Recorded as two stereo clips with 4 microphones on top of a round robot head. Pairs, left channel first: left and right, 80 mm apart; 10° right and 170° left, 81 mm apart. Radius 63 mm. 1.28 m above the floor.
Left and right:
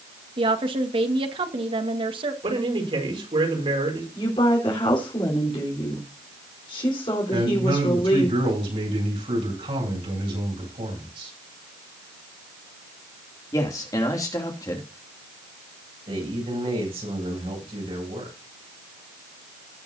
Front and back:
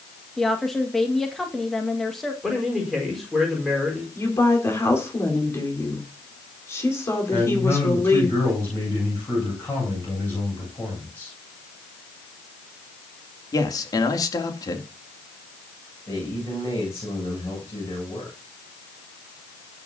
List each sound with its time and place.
0.4 s a woman speaking: 95° right, 1.7 m
2.4 s a man speaking: 100° right, 4.5 m
4.2 s a woman speaking: 50° left, 4 m
7.3 s a man speaking: 80° right, 8.5 m
13.5 s a man speaking: 35° left, 2.5 m
16.1 s a man speaking: 70° right, 7.5 m